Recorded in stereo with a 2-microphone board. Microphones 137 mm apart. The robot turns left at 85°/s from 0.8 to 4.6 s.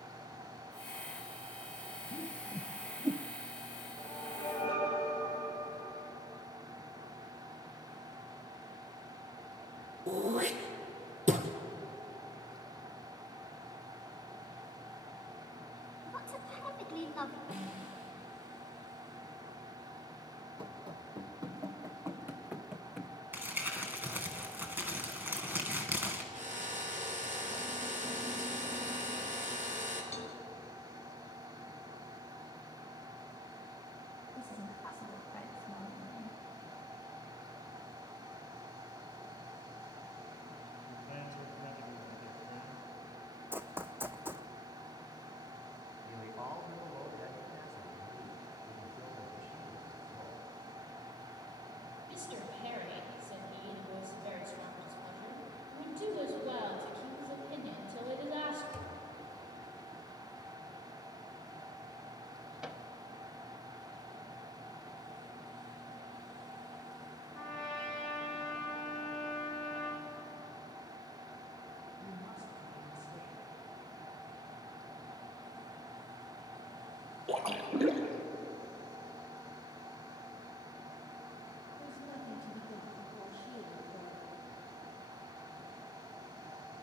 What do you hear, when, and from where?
2.1 s a whoosh: 50° left (ahead or behind), 0.7 m; by 3.3 s 45° right (ahead or behind), 0.7 m
4.0 s a whoosh: 165° right, 6 m; by 6.1 s 140° left, 6 m
10.1 s throat clearing: 65° right (ahead or behind), 1.8 m
16.1 s a woman speaking: 10° left (ahead or behind), 2.0 m
17.5 s a snare drum: 70° right (ahead or behind), 3 m
20.6 s running footsteps: 35° right (ahead or behind), 2 m; by 23.1 s 5° left (ahead or behind), 1.2 m
23.3 s crumpling: 15° right (ahead or behind), 2 m
26.3 s a drill: 65° right (ahead or behind), 3.5 m
30.1 s a cowbell: 55° left (ahead or behind), 2 m
34.4 s a woman speaking: 15° left (ahead or behind), 1.7 m
40.9 s a man speaking: 70° left (ahead or behind), 4.5 m
43.5 s running footsteps: 15° right (ahead or behind), 0.6 m
46.0 s a man speaking: 20° right (ahead or behind), 1.8 m
52.1 s a woman speaking: 70° right (ahead or behind), 7 m
58.7 s a thud: 80° left, 2 m
62.6 s a microwave: 5° right (ahead or behind), 0.7 m
67.3 s a trumpet: centre (ahead or behind), 9 m
72.0 s a woman speaking: 55° right (ahead or behind), 7.5 m
77.3 s a splash: 50° right (ahead or behind), 2.5 m
81.8 s a woman speaking: 25° left (ahead or behind), 6.5 m